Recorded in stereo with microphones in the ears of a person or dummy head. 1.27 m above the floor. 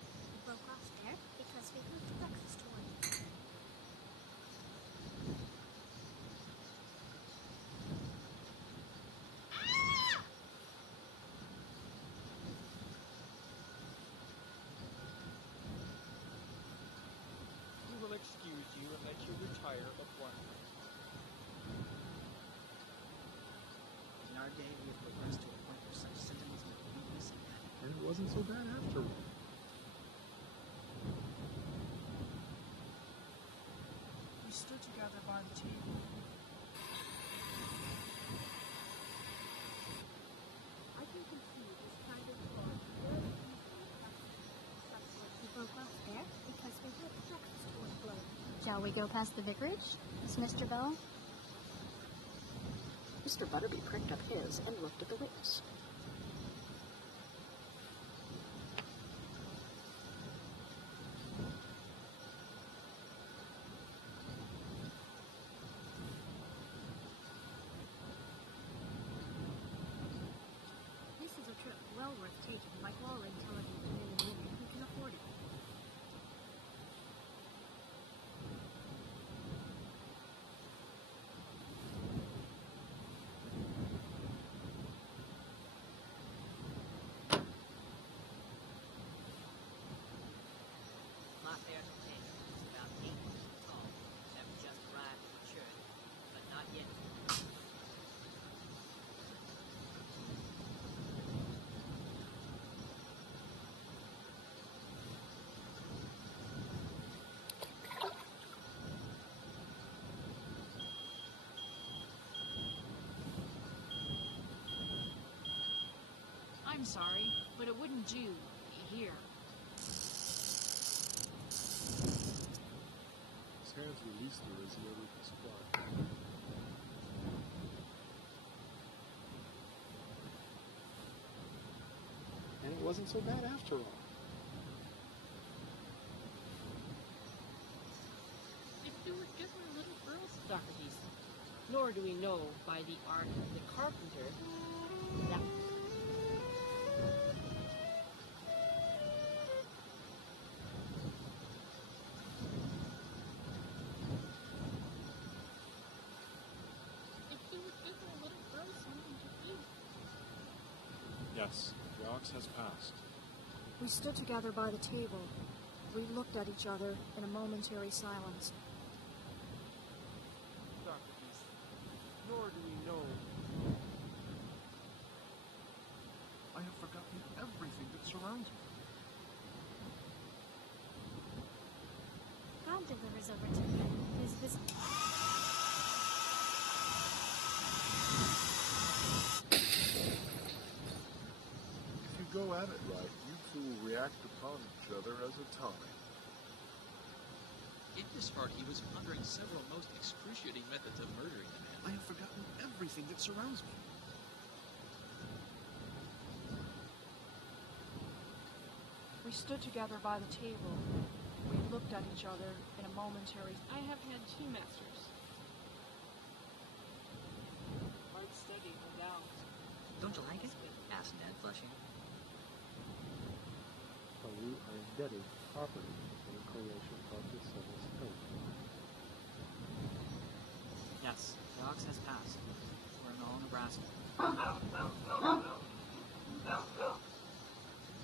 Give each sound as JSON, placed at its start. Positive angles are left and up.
{"t": 0.3, "sound": "a woman speaking", "side_deg": -70}
{"t": 3.0, "sound": "a clink", "side_deg": -50}
{"t": 9.5, "sound": "a scream", "side_deg": 75}
{"t": 17.9, "sound": "a woman speaking", "side_deg": 35}
{"t": 24.3, "sound": "a man speaking", "side_deg": -55}
{"t": 27.8, "sound": "a man speaking", "side_deg": -60}
{"t": 34.4, "sound": "a woman speaking", "side_deg": 65}
{"t": 36.8, "sound": "a blender", "side_deg": 60}
{"t": 41.0, "sound": "a woman speaking", "side_deg": 60}
{"t": 45.4, "sound": "a woman speaking", "side_deg": 10}
{"t": 48.6, "sound": "a woman speaking", "side_deg": 20}
{"t": 53.2, "sound": "a woman speaking", "side_deg": 15}
{"t": 58.8, "sound": "tapping", "side_deg": -20}
{"t": 71.2, "sound": "a woman speaking", "side_deg": -15}
{"t": 74.2, "sound": "a snare drum", "side_deg": -30}
{"t": 87.3, "sound": "a door slam", "side_deg": -5}
{"t": 91.4, "sound": "a man speaking", "side_deg": -65}
{"t": 97.3, "sound": "a snare drum", "side_deg": -85}
{"t": 107.5, "sound": "a splash", "side_deg": 5}
{"t": 110.8, "sound": "an alarm", "side_deg": 0}
{"t": 116.7, "sound": "a woman speaking", "side_deg": 70}
{"t": 119.8, "sound": "crushing", "side_deg": -90}
{"t": 123.6, "sound": "a man speaking", "side_deg": -20}
{"t": 125.7, "sound": "a clap", "side_deg": 15}
{"t": 132.6, "sound": "a man speaking", "side_deg": 40}
{"t": 138.8, "sound": "a woman speaking", "side_deg": 55}
{"t": 140.5, "sound": "a man speaking", "side_deg": 40}
{"t": 144.4, "sound": "a flute", "side_deg": 80}
{"t": 157.3, "sound": "a woman speaking", "side_deg": -20}
{"t": 161.3, "sound": "a man speaking", "side_deg": 30}
{"t": 163.8, "sound": "a woman speaking", "side_deg": 15}
{"t": 170.8, "sound": "a man speaking", "side_deg": -50}
{"t": 176.5, "sound": "a man speaking", "side_deg": 10}
{"t": 182.6, "sound": "a woman speaking", "side_deg": -40}
{"t": 184.7, "sound": "a hair dryer", "side_deg": 70}
{"t": 189.5, "sound": "breaking glass", "side_deg": -50}
{"t": 192.0, "sound": "a man speaking", "side_deg": -15}
{"t": 197.9, "sound": "a man speaking", "side_deg": 60}
{"t": 201.8, "sound": "a man speaking", "side_deg": -40}
{"t": 209.2, "sound": "a woman speaking", "side_deg": 5}
{"t": 213.7, "sound": "a woman speaking", "side_deg": -35}
{"t": 218.1, "sound": "a woman speaking", "side_deg": 35}
{"t": 220.0, "sound": "a man speaking", "side_deg": -70}
{"t": 224.2, "sound": "a man speaking", "side_deg": 0}
{"t": 231.0, "sound": "a man speaking", "side_deg": -85}
{"t": 234.2, "sound": "a dog barking", "side_deg": 5}